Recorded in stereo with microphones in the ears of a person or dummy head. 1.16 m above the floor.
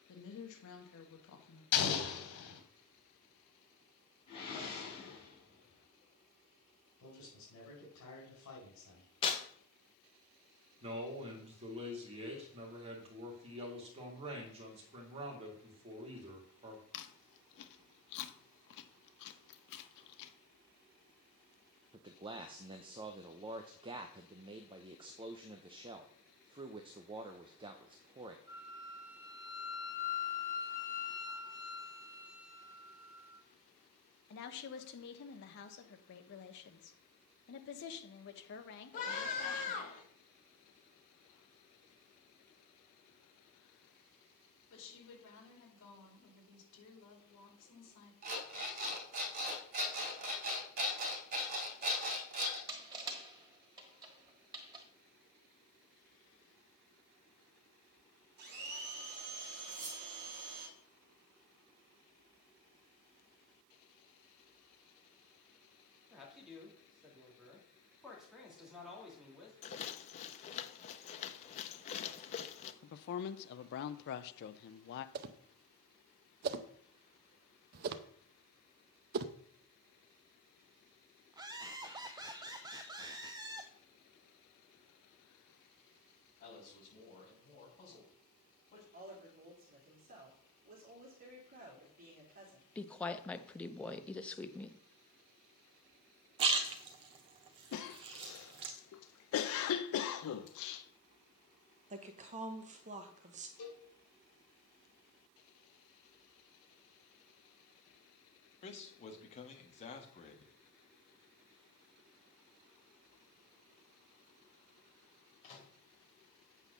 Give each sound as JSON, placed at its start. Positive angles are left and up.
{"t": 0.1, "sound": "a woman speaking", "side_deg": 70, "distance_m": 1.2}
{"t": 1.7, "sound": "an explosion", "side_deg": 75, "distance_m": 2.5}
{"t": 4.3, "sound": "a whoosh", "side_deg": 25, "distance_m": 5.5}
{"t": 7.0, "sound": "a man speaking", "side_deg": 85, "distance_m": 4.5}
{"t": 9.2, "sound": "tearing paper", "side_deg": 25, "distance_m": 1.4}
{"t": 10.8, "sound": "a man speaking", "side_deg": -30, "distance_m": 2.5}
{"t": 16.9, "sound": "chewing", "side_deg": 60, "distance_m": 1.2}
{"t": 21.9, "sound": "a man speaking", "side_deg": -25, "distance_m": 0.7}
{"t": 28.5, "sound": "a flute", "side_deg": -20, "distance_m": 3.0}
{"t": 34.3, "sound": "a woman speaking", "side_deg": 55, "distance_m": 1.4}
{"t": 38.9, "sound": "a scream", "side_deg": 35, "distance_m": 3.0}
{"t": 44.7, "sound": "a woman speaking", "side_deg": 65, "distance_m": 4.5}
{"t": 48.2, "sound": "an alarm clock", "side_deg": -45, "distance_m": 3.0}
{"t": 52.7, "sound": "crushing", "side_deg": -20, "distance_m": 1.5}
{"t": 58.4, "sound": "a blender", "side_deg": -55, "distance_m": 1.9}
{"t": 59.7, "sound": "cutlery clinking", "side_deg": -15, "distance_m": 1.7}
{"t": 66.1, "sound": "a man speaking", "side_deg": -5, "distance_m": 3.0}
{"t": 69.6, "sound": "a rattle", "side_deg": 35, "distance_m": 0.9}
{"t": 72.8, "sound": "a man speaking", "side_deg": 55, "distance_m": 0.6}
{"t": 75.2, "sound": "a whoosh", "side_deg": -50, "distance_m": 0.7}
{"t": 81.3, "sound": "laughter", "side_deg": -20, "distance_m": 0.5}
{"t": 86.4, "sound": "a man speaking", "side_deg": 40, "distance_m": 6.0}
{"t": 88.9, "sound": "a woman speaking", "side_deg": -45, "distance_m": 3.0}
{"t": 92.8, "sound": "a woman speaking", "side_deg": 10, "distance_m": 0.8}
{"t": 96.4, "sound": "a splash", "side_deg": -25, "distance_m": 0.9}
{"t": 97.7, "sound": "a cough", "side_deg": 75, "distance_m": 0.6}
{"t": 101.9, "sound": "a woman speaking", "side_deg": -35, "distance_m": 1.2}
{"t": 103.6, "sound": "a cowbell", "side_deg": 55, "distance_m": 5.0}
{"t": 108.6, "sound": "a man speaking", "side_deg": 35, "distance_m": 1.8}
{"t": 115.4, "sound": "a microwave", "side_deg": 35, "distance_m": 3.5}